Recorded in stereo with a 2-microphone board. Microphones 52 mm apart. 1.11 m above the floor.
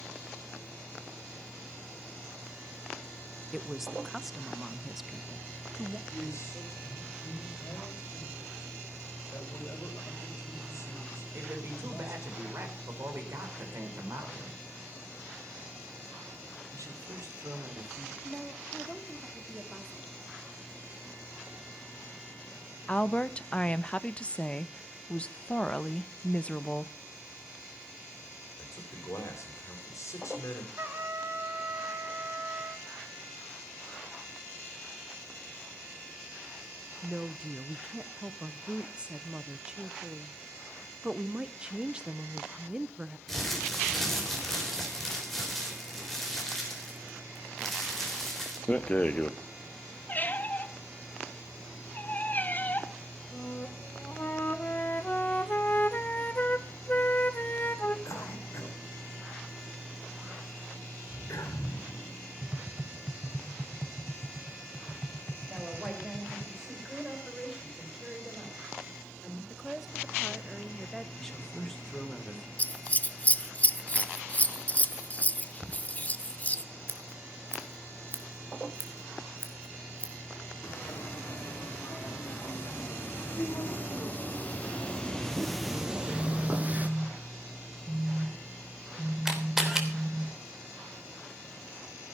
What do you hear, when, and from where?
3.5 s a woman speaking: 5° right (ahead or behind), 0.7 m
6.1 s a man speaking: 60° left (ahead or behind), 4.5 m
11.3 s a man speaking: 55° right (ahead or behind), 4 m
16.7 s a man speaking: 75° right (ahead or behind), 3.5 m
18.2 s a woman speaking: 5° right (ahead or behind), 1.9 m
22.9 s a woman speaking: 20° left (ahead or behind), 0.7 m
28.6 s a man speaking: 70° left (ahead or behind), 4 m
30.8 s a trumpet: 55° right (ahead or behind), 1.4 m
37.0 s a woman speaking: 20° right (ahead or behind), 0.6 m
43.3 s crumpling: 5° left (ahead or behind), 5 m
48.7 s a rattle: 25° left (ahead or behind), 0.6 m
50.1 s a squeak: 35° left (ahead or behind), 0.6 m
53.3 s a flute: 30° left (ahead or behind), 1.0 m
58.0 s a cough: 75° left (ahead or behind), 4 m
62.4 s tapping: 10° right (ahead or behind), 0.6 m
65.5 s a woman speaking: 15° right (ahead or behind), 4.5 m
69.5 s a woman speaking: 5° right (ahead or behind), 0.8 m
71.2 s a man speaking: 10° left (ahead or behind), 3 m
72.6 s scissors: 30° left (ahead or behind), 0.7 m
76.9 s scissors: 50° right (ahead or behind), 2 m
80.6 s footsteps: 40° left (ahead or behind), 5.5 m; by 86.9 s 30° right (ahead or behind), 1.9 m
85.9 s a phone buzzing: 25° right (ahead or behind), 3.5 m
89.2 s a camera shutter: 10° right (ahead or behind), 3 m